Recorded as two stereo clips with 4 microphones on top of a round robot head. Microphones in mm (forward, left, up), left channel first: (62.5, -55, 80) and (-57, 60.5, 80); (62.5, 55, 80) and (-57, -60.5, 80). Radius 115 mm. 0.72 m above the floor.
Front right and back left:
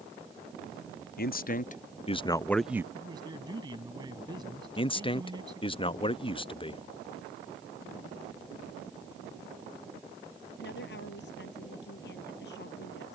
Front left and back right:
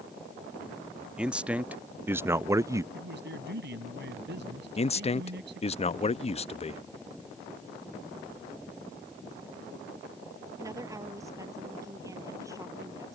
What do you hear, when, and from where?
1.2 s a man speaking: 50° right; by 2.8 s 175° right
2.9 s a man speaking: 155° right
4.8 s a man speaking: 5° left
10.6 s a woman speaking: 65° right